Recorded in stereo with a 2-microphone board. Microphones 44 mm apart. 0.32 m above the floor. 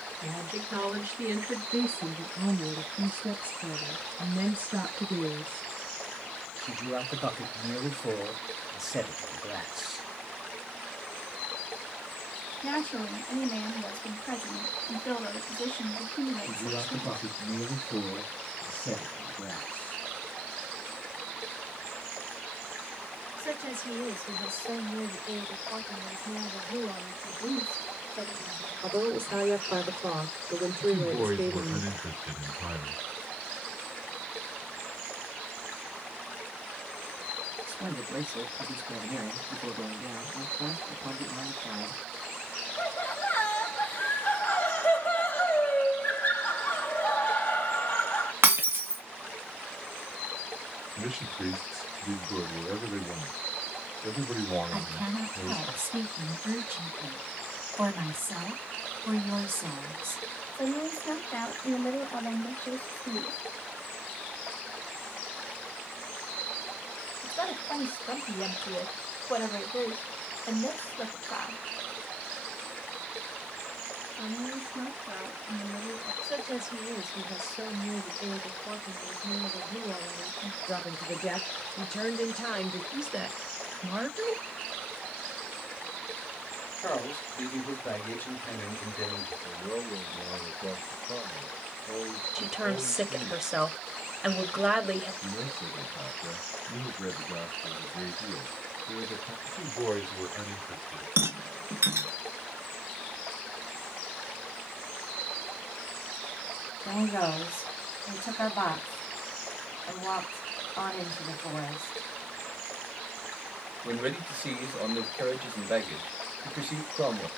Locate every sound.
0.2 s a woman speaking: 65° right (ahead or behind), 2.5 m
1.7 s a woman speaking: 45° right (ahead or behind), 3 m
6.6 s a man speaking: 10° right (ahead or behind), 1.1 m
12.6 s a woman speaking: 35° left (ahead or behind), 1.9 m
16.4 s a man speaking: 30° left (ahead or behind), 1.8 m
23.4 s a woman speaking: 70° right (ahead or behind), 4 m
27.2 s a woman speaking: 45° right (ahead or behind), 2.5 m
28.8 s a woman speaking: 65° right (ahead or behind), 4 m
30.8 s a man speaking: 65° right (ahead or behind), 4 m
37.7 s a man speaking: 55° right (ahead or behind), 1.9 m
42.8 s laughter: 50° left (ahead or behind), 1.6 m
48.4 s breaking glass: 60° right (ahead or behind), 1.2 m
51.0 s a man speaking: 10° right (ahead or behind), 1.5 m
54.7 s a woman speaking: 55° right (ahead or behind), 2.5 m
60.5 s a woman speaking: 40° left (ahead or behind), 1.5 m
67.2 s a woman speaking: 50° left (ahead or behind), 1.4 m
74.1 s a woman speaking: 70° right (ahead or behind), 4 m
76.2 s a woman speaking: 15° right (ahead or behind), 1.2 m
80.7 s a woman speaking: 15° left (ahead or behind), 0.9 m
82.9 s a woman speaking: 20° right (ahead or behind), 0.9 m
86.8 s a man speaking: 55° left (ahead or behind), 2.5 m
89.4 s a man speaking: 15° right (ahead or behind), 1.0 m
92.3 s a woman speaking: 15° right (ahead or behind), 1.1 m
95.2 s a man speaking: 15° left (ahead or behind), 1.8 m
99.5 s a man speaking: centre (ahead or behind), 1.7 m
101.2 s a rattle: 80° right, 0.6 m
106.8 s a woman speaking: 55° left (ahead or behind), 2 m
113.8 s a man speaking: 35° right (ahead or behind), 1.6 m